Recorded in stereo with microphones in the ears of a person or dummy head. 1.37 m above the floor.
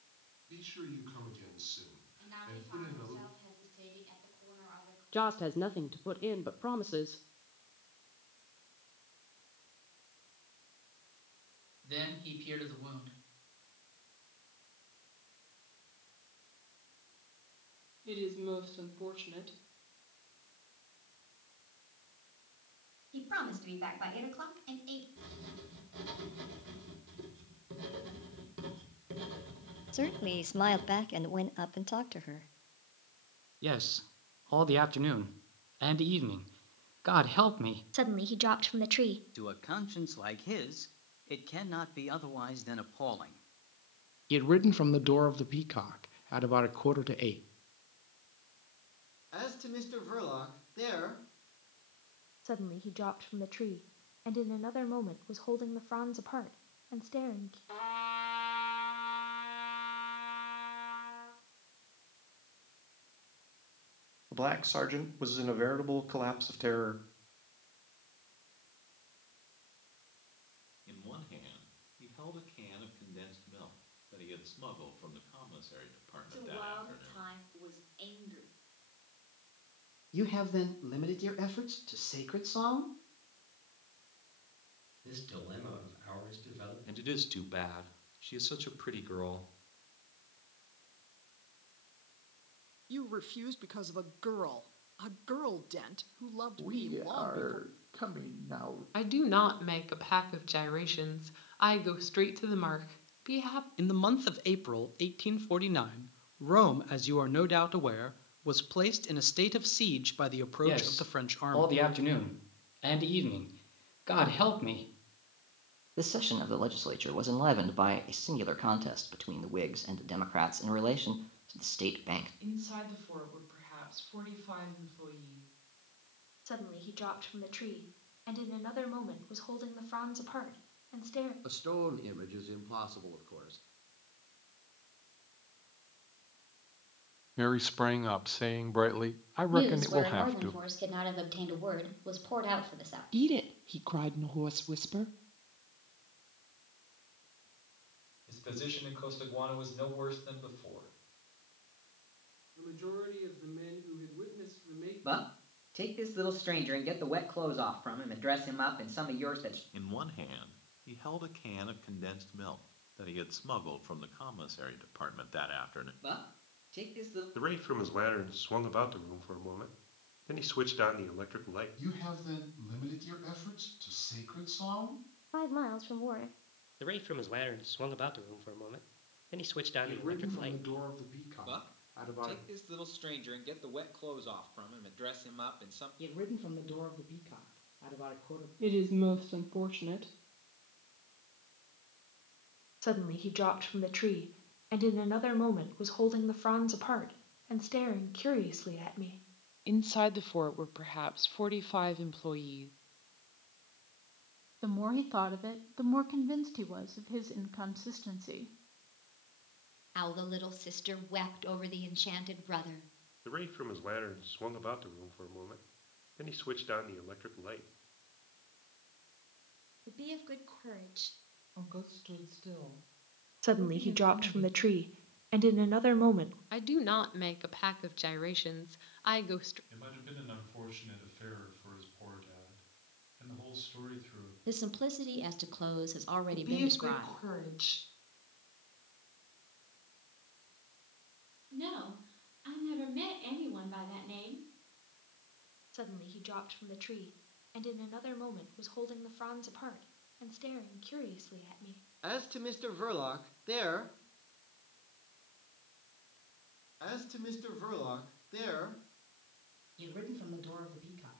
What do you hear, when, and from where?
0.5 s a man speaking: 65° right (ahead or behind), 7 m
2.2 s a woman speaking: 75° right (ahead or behind), 7 m
5.1 s a woman speaking: 10° left (ahead or behind), 0.6 m
11.8 s a man speaking: 60° right (ahead or behind), 7 m
18.1 s a woman speaking: 35° right (ahead or behind), 4 m
23.1 s a woman speaking: 85° right, 4 m
25.2 s writing: 65° right (ahead or behind), 4 m
29.9 s a woman speaking: 40° left (ahead or behind), 0.6 m
33.6 s a man speaking: 70° right (ahead or behind), 0.7 m
37.9 s a woman speaking: 65° right (ahead or behind), 0.8 m
39.4 s a man speaking: 55° left (ahead or behind), 0.8 m
44.3 s a man speaking: 60° left (ahead or behind), 0.6 m
49.3 s a man speaking: 65° left (ahead or behind), 3.5 m
52.5 s a woman speaking: 60° left (ahead or behind), 0.6 m
57.7 s a trumpet: 35° left (ahead or behind), 3 m
64.3 s a man speaking: 15° right (ahead or behind), 1.5 m
70.9 s a man speaking: 50° left (ahead or behind), 3 m
76.3 s a woman speaking: 25° right (ahead or behind), 4 m
80.1 s a man speaking: 65° left (ahead or behind), 1.4 m
85.0 s a man speaking: 50° right (ahead or behind), 7.5 m
86.8 s a man speaking: 55° left (ahead or behind), 2.0 m
92.9 s a woman speaking: 60° right (ahead or behind), 0.6 m
96.6 s a man speaking: 15° right (ahead or behind), 1.3 m
98.9 s a woman speaking: 75° left (ahead or behind), 1.7 m
103.8 s a man speaking: 65° left (ahead or behind), 1.0 m
110.6 s a man speaking: 45° left (ahead or behind), 2 m
116.0 s a man speaking: 30° right (ahead or behind), 0.7 m
122.4 s a woman speaking: 65° right (ahead or behind), 6 m
126.5 s a woman speaking: 75° left (ahead or behind), 2.5 m
131.4 s a man speaking: 80° right, 1.1 m
137.4 s a man speaking: centre (ahead or behind), 0.7 m
139.5 s a woman speaking: 25° right (ahead or behind), 3 m
143.1 s a woman speaking: 30° right (ahead or behind), 0.6 m
148.3 s a man speaking: 55° left (ahead or behind), 6 m
152.6 s a woman speaking: 75° right (ahead or behind), 2.5 m
155.0 s a man speaking: 10° right (ahead or behind), 1.8 m
159.7 s a man speaking: 70° left (ahead or behind), 1.2 m
166.0 s a man speaking: 40° right (ahead or behind), 2.5 m
167.3 s a man speaking: 85° left, 1.5 m
171.8 s a man speaking: 80° left, 5.5 m
175.3 s a woman speaking: 55° left (ahead or behind), 0.8 m
176.8 s a man speaking: 30° left (ahead or behind), 1.4 m
179.8 s a man speaking: 75° left (ahead or behind), 4 m
181.4 s a man speaking: 30° right (ahead or behind), 2 m
186.0 s a man speaking: 50° left (ahead or behind), 1.9 m
188.6 s a woman speaking: 35° right (ahead or behind), 0.9 m
192.8 s a woman speaking: 45° left (ahead or behind), 1.5 m
199.7 s a woman speaking: 25° left (ahead or behind), 0.6 m
204.6 s a woman speaking: 10° right (ahead or behind), 0.7 m
209.9 s a woman speaking: 45° left (ahead or behind), 2.0 m
213.2 s a man speaking: 5° left (ahead or behind), 1.7 m
219.9 s a woman speaking: 55° right (ahead or behind), 1.5 m
221.6 s a woman speaking: 35° right (ahead or behind), 1.8 m
223.4 s a woman speaking: 40° right (ahead or behind), 0.6 m
226.5 s a woman speaking: 55° left (ahead or behind), 1.0 m
229.7 s a man speaking: 45° right (ahead or behind), 7.5 m
234.5 s a woman speaking: 65° right (ahead or behind), 1.1 m
236.3 s a woman speaking: 80° left, 6 m
241.5 s a woman speaking: 55° right (ahead or behind), 4 m
245.7 s a woman speaking: 70° left (ahead or behind), 2 m
252.0 s a man speaking: 10° right (ahead or behind), 1.3 m
256.8 s a man speaking: 60° left (ahead or behind), 3 m
259.8 s a man speaking: 55° right (ahead or behind), 7.5 m